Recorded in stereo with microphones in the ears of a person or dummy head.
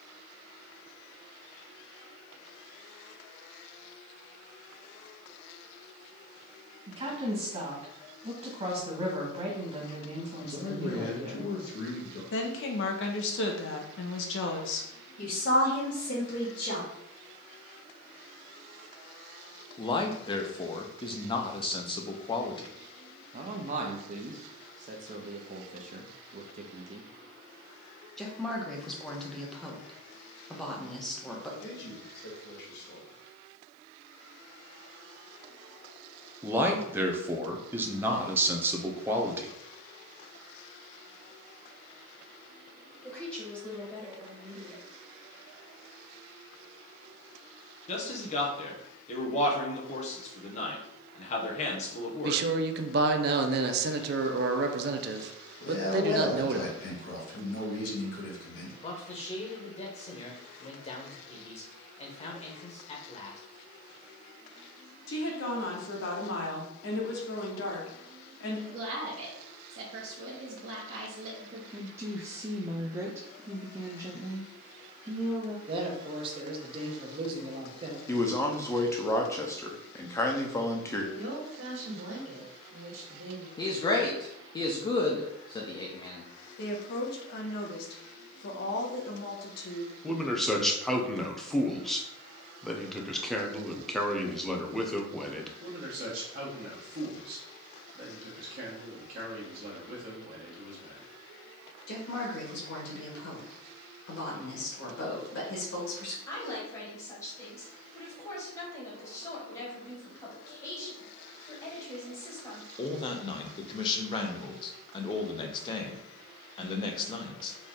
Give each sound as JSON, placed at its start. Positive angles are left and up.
{"t": 6.9, "sound": "a woman speaking", "side_deg": -35, "distance_m": 1.8}
{"t": 10.4, "sound": "a man speaking", "side_deg": 65, "distance_m": 1.7}
{"t": 12.3, "sound": "a woman speaking", "side_deg": 75, "distance_m": 1.0}
{"t": 15.2, "sound": "a woman speaking", "side_deg": 60, "distance_m": 1.9}
{"t": 19.8, "sound": "a man speaking", "side_deg": 25, "distance_m": 0.6}
{"t": 23.3, "sound": "a man speaking", "side_deg": -40, "distance_m": 0.8}
{"t": 28.2, "sound": "a woman speaking", "side_deg": 0, "distance_m": 1.1}
{"t": 31.6, "sound": "a man speaking", "side_deg": 70, "distance_m": 2.0}
{"t": 36.4, "sound": "a man speaking", "side_deg": -5, "distance_m": 0.7}
{"t": 43.0, "sound": "a woman speaking", "side_deg": 5, "distance_m": 1.8}
{"t": 47.9, "sound": "a man speaking", "side_deg": 45, "distance_m": 1.3}
{"t": 52.2, "sound": "a man speaking", "side_deg": -60, "distance_m": 0.6}
{"t": 55.6, "sound": "a man speaking", "side_deg": 85, "distance_m": 2.5}
{"t": 58.8, "sound": "a man speaking", "side_deg": 35, "distance_m": 1.1}
{"t": 65.1, "sound": "a woman speaking", "side_deg": 75, "distance_m": 1.3}
{"t": 68.7, "sound": "a woman speaking", "side_deg": -45, "distance_m": 1.3}
{"t": 71.7, "sound": "a woman speaking", "side_deg": -15, "distance_m": 0.6}
{"t": 75.7, "sound": "a man speaking", "side_deg": -30, "distance_m": 1.2}
{"t": 78.1, "sound": "a man speaking", "side_deg": 10, "distance_m": 0.7}
{"t": 81.2, "sound": "a woman speaking", "side_deg": -65, "distance_m": 1.6}
{"t": 83.6, "sound": "a man speaking", "side_deg": 25, "distance_m": 0.6}
{"t": 86.6, "sound": "a woman speaking", "side_deg": 65, "distance_m": 1.1}
{"t": 90.0, "sound": "a man speaking", "side_deg": 0, "distance_m": 0.6}
{"t": 95.6, "sound": "a man speaking", "side_deg": -50, "distance_m": 1.5}
{"t": 101.9, "sound": "a woman speaking", "side_deg": 75, "distance_m": 1.8}
{"t": 106.3, "sound": "a woman speaking", "side_deg": 15, "distance_m": 2.0}
{"t": 112.8, "sound": "a man speaking", "side_deg": 25, "distance_m": 0.8}